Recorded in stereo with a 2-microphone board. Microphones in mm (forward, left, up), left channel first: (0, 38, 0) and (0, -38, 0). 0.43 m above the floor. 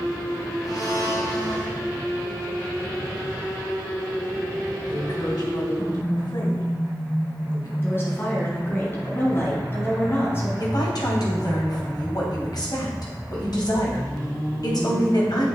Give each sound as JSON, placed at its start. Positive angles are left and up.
{"t": 0.6, "sound": "a blender", "side_deg": 50, "distance_m": 4.0}
{"t": 4.9, "sound": "a woman speaking", "side_deg": 70, "distance_m": 3.0}
{"t": 7.8, "sound": "a woman speaking", "side_deg": 35, "distance_m": 3.0}
{"t": 10.6, "sound": "a woman speaking", "side_deg": 65, "distance_m": 3.0}